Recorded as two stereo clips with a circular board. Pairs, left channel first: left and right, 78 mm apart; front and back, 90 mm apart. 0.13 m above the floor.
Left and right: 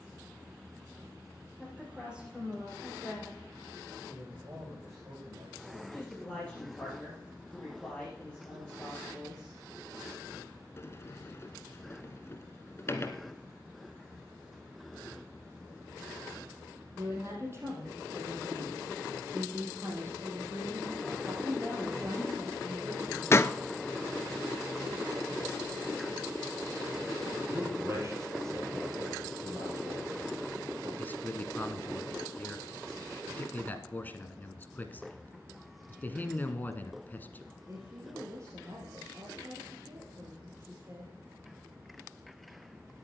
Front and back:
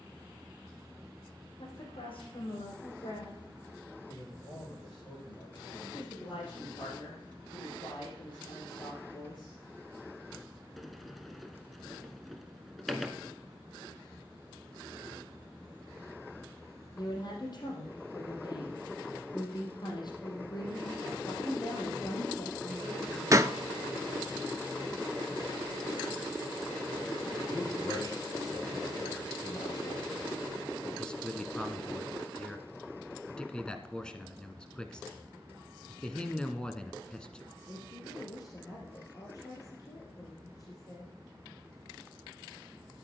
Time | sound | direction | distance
1.6 | a woman speaking | 15° right | 7.5 m
4.1 | a man speaking | 40° right | 8.5 m
5.8 | a man speaking | 15° left | 5 m
10.8 | a sliding door | 90° left | 1.1 m
16.9 | a woman speaking | 35° right | 5 m
23.3 | a pop | 135° left | 0.5 m
27.5 | a man speaking | 45° right | 4 m
31.0 | a man speaking | 65° left | 1.2 m
37.7 | a woman speaking | 45° right | 3 m